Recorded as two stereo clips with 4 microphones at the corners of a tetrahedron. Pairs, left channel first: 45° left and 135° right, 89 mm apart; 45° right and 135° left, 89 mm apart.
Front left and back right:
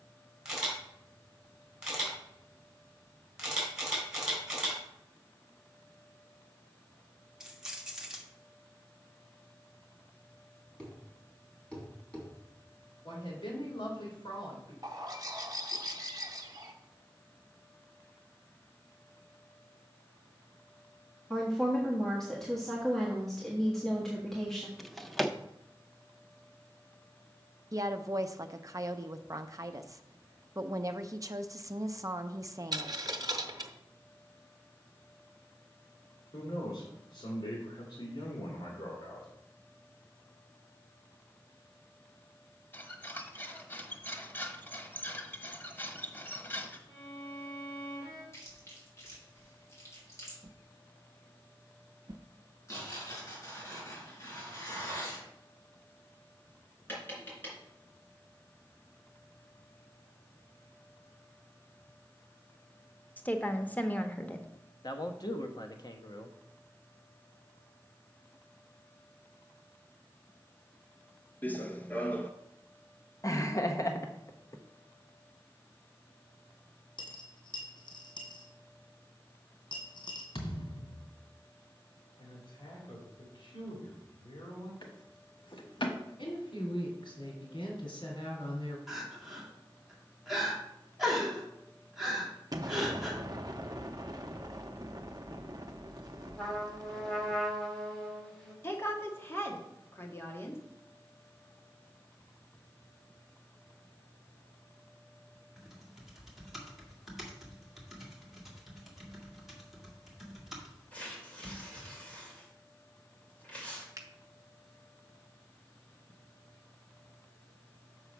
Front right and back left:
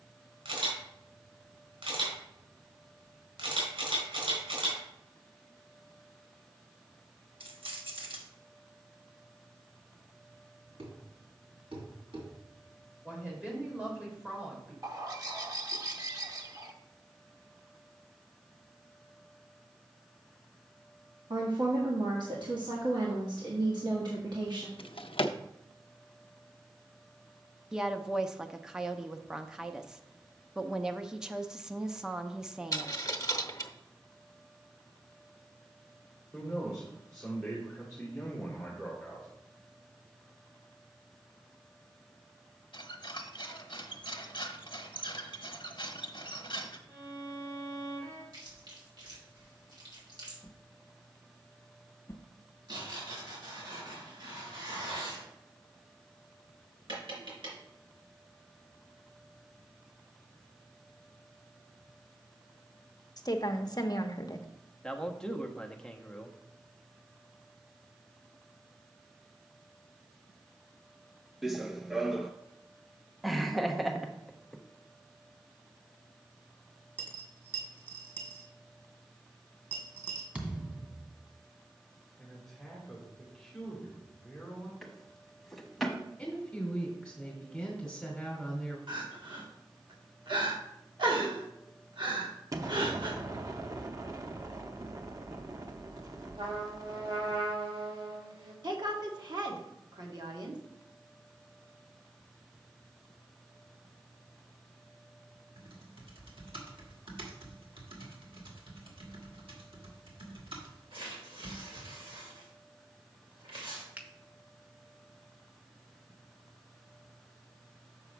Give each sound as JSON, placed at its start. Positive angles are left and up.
{"t": 0.5, "sound": "a camera shutter", "azimuth_deg": 145, "distance_m": 4.0}
{"t": 7.4, "sound": "keys jangling", "azimuth_deg": 145, "distance_m": 1.2}
{"t": 10.8, "sound": "a thud", "azimuth_deg": 125, "distance_m": 3.0}
{"t": 13.1, "sound": "a woman speaking", "azimuth_deg": 60, "distance_m": 3.0}
{"t": 14.8, "sound": "a bird", "azimuth_deg": 180, "distance_m": 0.9}
{"t": 21.3, "sound": "a woman speaking", "azimuth_deg": 130, "distance_m": 1.4}
{"t": 24.8, "sound": "a drawer", "azimuth_deg": -40, "distance_m": 0.6}
{"t": 27.7, "sound": "a woman speaking", "azimuth_deg": -145, "distance_m": 0.6}
{"t": 32.7, "sound": "a dropped coin", "azimuth_deg": -95, "distance_m": 0.8}
{"t": 36.3, "sound": "a man speaking", "azimuth_deg": 40, "distance_m": 2.0}
{"t": 42.7, "sound": "a squeak", "azimuth_deg": -20, "distance_m": 1.0}
{"t": 46.9, "sound": "a violin", "azimuth_deg": 90, "distance_m": 4.5}
{"t": 48.3, "sound": "chewing", "azimuth_deg": 100, "distance_m": 3.5}
{"t": 50.4, "sound": "a whoosh", "azimuth_deg": -100, "distance_m": 0.6}
{"t": 52.7, "sound": "tearing paper", "azimuth_deg": 105, "distance_m": 4.5}
{"t": 56.9, "sound": "tapping", "azimuth_deg": 115, "distance_m": 3.5}
{"t": 63.2, "sound": "a woman speaking", "azimuth_deg": -20, "distance_m": 0.9}
{"t": 64.8, "sound": "a man speaking", "azimuth_deg": 35, "distance_m": 0.9}
{"t": 71.4, "sound": "running footsteps", "azimuth_deg": 55, "distance_m": 0.7}
{"t": 73.2, "sound": "laughter", "azimuth_deg": 45, "distance_m": 0.8}
{"t": 77.0, "sound": "a dropped coin", "azimuth_deg": 25, "distance_m": 2.0}
{"t": 80.3, "sound": "a thud", "azimuth_deg": 60, "distance_m": 1.7}
{"t": 82.2, "sound": "a man speaking", "azimuth_deg": 40, "distance_m": 2.5}
{"t": 84.8, "sound": "a drawer", "azimuth_deg": 45, "distance_m": 1.3}
{"t": 86.2, "sound": "a woman speaking", "azimuth_deg": 35, "distance_m": 3.0}
{"t": 88.9, "sound": "crying", "azimuth_deg": 140, "distance_m": 2.0}
{"t": 92.5, "sound": "an explosion", "azimuth_deg": -175, "distance_m": 0.8}
{"t": 96.4, "sound": "a trumpet", "azimuth_deg": 130, "distance_m": 2.0}
{"t": 98.6, "sound": "a woman speaking", "azimuth_deg": 105, "distance_m": 1.5}
{"t": 105.6, "sound": "typing on a keyboard", "azimuth_deg": 140, "distance_m": 1.9}
{"t": 110.9, "sound": "tearing paper", "azimuth_deg": 120, "distance_m": 2.5}
{"t": 114.0, "sound": "a finger snap", "azimuth_deg": -165, "distance_m": 1.1}